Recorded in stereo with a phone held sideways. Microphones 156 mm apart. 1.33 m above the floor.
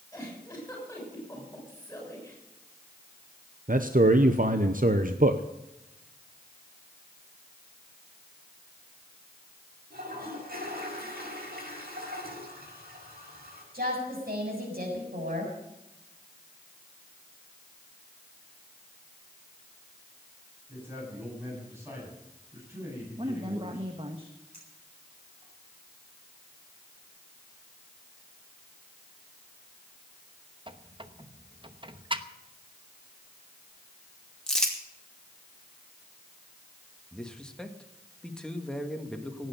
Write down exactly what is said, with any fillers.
Silly. That story you find in Sawyer's book. Just the same as he did before. It's that the old man took the cider. There's too many. One of them brought me a bunch. Disrespect the two variant biblical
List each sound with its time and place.
0.1 s a giggle: 15° left (ahead or behind), 7 m
3.7 s a man speaking: 60° right (ahead or behind), 0.8 m
9.9 s a toilet flushing: 80° right, 7 m
13.7 s a woman speaking: 70° right (ahead or behind), 7.5 m
20.7 s a man speaking: 15° right (ahead or behind), 10 m
23.2 s a woman speaking: 35° right (ahead or behind), 1.3 m
24.5 s a clink: 40° right (ahead or behind), 8 m
30.7 s a squeak: 35° right (ahead or behind), 0.9 m
34.5 s crumpling: 5° left (ahead or behind), 3 m
37.1 s a man speaking: 5° left (ahead or behind), 1.7 m